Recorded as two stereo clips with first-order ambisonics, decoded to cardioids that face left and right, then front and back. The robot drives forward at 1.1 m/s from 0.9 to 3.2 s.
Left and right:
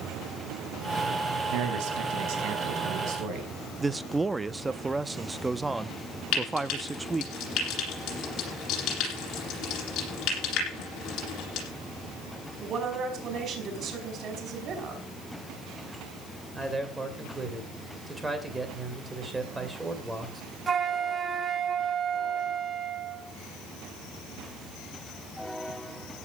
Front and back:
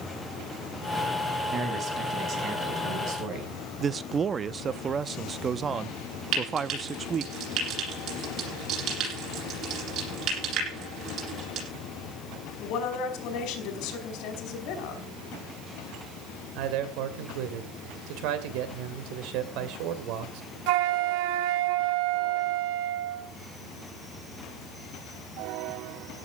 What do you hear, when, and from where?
1.5 s a man speaking: 110° right, 4.5 m; by 3.5 s 130° right, 5.5 m
3.8 s a man speaking: 150° right, 0.5 m
6.3 s frying: 135° left, 8.5 m
12.6 s a woman speaking: 40° right, 5 m
16.6 s a man speaking: 170° right, 2.5 m
20.7 s a flute: 160° right, 0.9 m